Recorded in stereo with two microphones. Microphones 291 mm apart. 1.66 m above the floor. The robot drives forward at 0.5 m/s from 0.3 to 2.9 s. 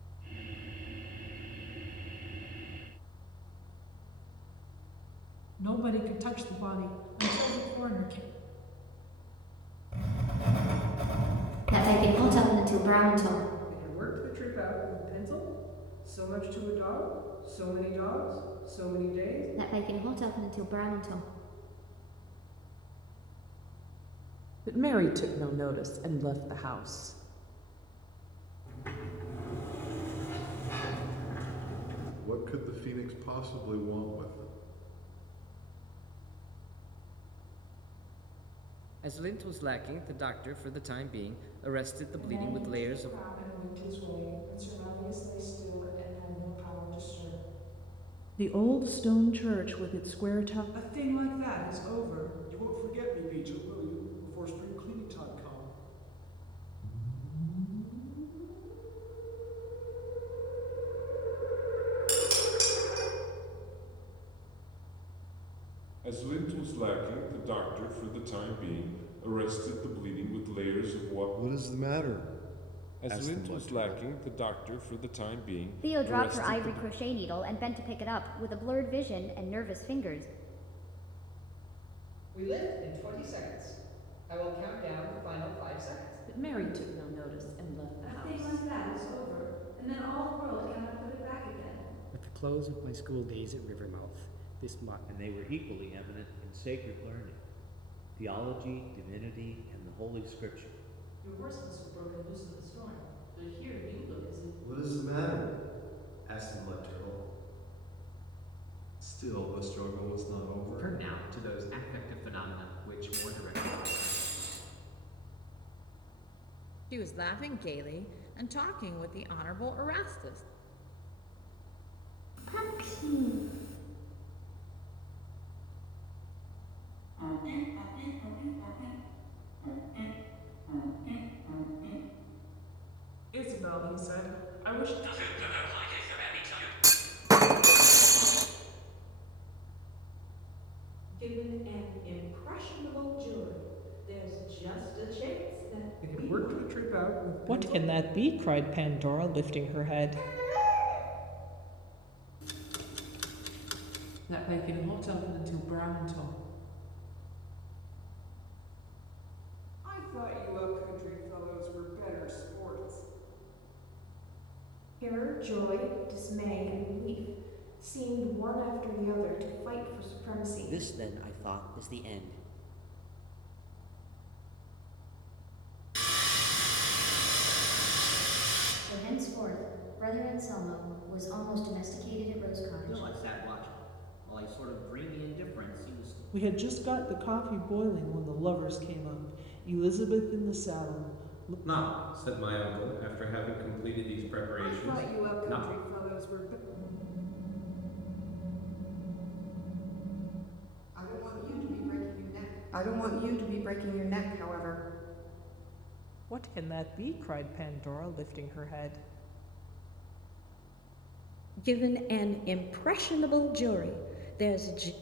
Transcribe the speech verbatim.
Nobody could touch the body until the coroner came. That they'd been put up until Brownton. They had worked the trip out with a pencil. So much to a dog, so many dogs, so many days. That they'd been hot up until Brownton. But Mary took no notice and left the house. What could the Phoenix possibly want with them? As lint was lacking, the doctor, for the time being, arrested the bleeding with layers of rock and went his way, but Sir Malleus lay still and had no power to stir. The old stone church with its square top. A thing like that is over. You won't forget me, Peter, will you? Before spring cleaning time comes. As lint was lacking, the doctor, for the time being, arrested the bleeding with layers of what? What is the matter? As Ask lint was lacking, the doctor, for the time being, Theo dropped her ivory crochet needle and bent to pick it up with a blurred vision and nervous fingers. We lift in twenty seconds. I will count down the final five seconds. But Mary took no notice and left the house. A thing like that is over, and then all the world cannot put it back again. At the close of my school days at Rivermouth, this month, and they were equally eminent in sacred learning, theology, divinity, and the Holy Scripture. Your horse must have broken loose in the storm, but here you look as if... What is the matter? asked the mud turtle. Still, the struggle was not over. Turn now to those affective phenomena which more directly... She was laughing gaily and talking with the Honorable Erastus. Puppy. Isabel, he said, I wish... Given an impressionable jury, there's just a chance that... It had worked the trip out with... What can that be? Cried Pandora, lifting her head. That they can hot up until Brownton. I thought you up-country fellows were better sports. Terror, joy, dismay, and relief seemed one after the other to fight for supremacy. This, then, I thought, is the end. So henceforth, Brother Anselmo was almost domesticated at Rose Cottage. No, I sat watching, while a sort of dreamy indifference seemed to... We had just got the coffee boiling when the lovers came up, Elizabeth in the saddle. Now, said my uncle, after having completed these preparations. I thought you up-country fellows were... I don't want you to be breaking your neck. I don't want you to be breaking your neck, however. What can that be? Cried Pandora, lifting her head. Given an impressionable jury, there's a...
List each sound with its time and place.
5.6 s a woman speaking: 75° left (ahead or behind), 1.6 m
7.2 s a dropped coin: 50° right (ahead or behind), 4.5 m
9.9 s writing: 20° right (ahead or behind), 4 m
11.7 s a woman speaking: 50° right (ahead or behind), 3.5 m
13.7 s a woman speaking: 60° right (ahead or behind), 3.5 m
19.6 s a woman speaking: 50° right (ahead or behind), 0.7 m
24.7 s a woman speaking: 10° right (ahead or behind), 1.0 m
28.7 s a sliding door: 10° left (ahead or behind), 1.4 m
32.2 s a man speaking: 55° right (ahead or behind), 1.5 m
39.0 s a man speaking: 40° right (ahead or behind), 0.6 m
42.2 s a woman speaking: 70° right (ahead or behind), 6 m
48.4 s a woman speaking: 5° left (ahead or behind), 0.8 m
50.7 s a woman speaking: 70° right (ahead or behind), 2.5 m
52.5 s a man speaking: 75° right (ahead or behind), 2.5 m
56.8 s a whoosh: 40° left (ahead or behind), 2.5 m
62.1 s dishes clattering: 50° right (ahead or behind), 4.5 m
66.0 s a man speaking: 25° right (ahead or behind), 2.5 m
71.4 s a man speaking: 30° right (ahead or behind), 0.7 m
73.0 s a man speaking: 25° left (ahead or behind), 0.7 m
75.8 s a woman speaking: 5° left (ahead or behind), 0.6 m
82.3 s a woman speaking: 25° right (ahead or behind), 6 m
86.3 s a woman speaking: 5° left (ahead or behind), 2 m
88.0 s a woman speaking: 40° right (ahead or behind), 4.5 m
92.1 s a man speaking: 50° right (ahead or behind), 0.7 m
95.1 s a man speaking: 30° right (ahead or behind), 0.7 m
101.2 s a woman speaking: 50° right (ahead or behind), 4.5 m
104.6 s a man speaking: 60° right (ahead or behind), 3.5 m
109.0 s a man speaking: 60° left (ahead or behind), 2.5 m
110.8 s a man speaking: 55° left (ahead or behind), 1.6 m
113.1 s a clunk: 35° right (ahead or behind), 1.8 m
116.9 s a woman speaking: 35° left (ahead or behind), 0.6 m
122.4 s a child speaking: 60° left (ahead or behind), 1.6 m
127.2 s a squeak: 80° right, 6 m
133.3 s a woman speaking: 60° left (ahead or behind), 3 m
135.0 s whispering: 30° right (ahead or behind), 3 m
136.8 s a clunk: 10° right (ahead or behind), 0.6 m
141.1 s a woman speaking: 30° right (ahead or behind), 6 m
146.0 s a woman speaking: 75° right (ahead or behind), 1.5 m
147.5 s a woman speaking: 25° right (ahead or behind), 0.8 m
150.2 s a baby crying: 20° right (ahead or behind), 3.5 m
152.4 s ticking: 50° left (ahead or behind), 0.8 m
154.3 s a woman speaking: 65° left (ahead or behind), 1.3 m
159.8 s a woman speaking: 80° right, 3.5 m
165.0 s a woman speaking: 70° right (ahead or behind), 3.5 m
170.7 s a man speaking: 25° right (ahead or behind), 0.9 m
175.9 s sawing: 40° left (ahead or behind), 2.5 m
178.8 s a woman speaking: 80° right, 3.5 m
182.9 s a man speaking: 75° left (ahead or behind), 1.9 m
186.3 s a woman speaking: 20° right (ahead or behind), 1.3 m
191.7 s a man speaking: 50° left (ahead or behind), 1.8 m
194.6 s a woman speaking: 75° left (ahead or behind), 1.0 m
196.7 s typing on a keyboard: 85° right, 4.5 m
200.9 s a woman speaking: 85° right, 5.5 m
202.7 s a woman speaking: 5° left (ahead or behind), 2.5 m
206.3 s a woman speaking: 10° left (ahead or behind), 0.7 m
211.6 s a woman speaking: 30° left (ahead or behind), 0.7 m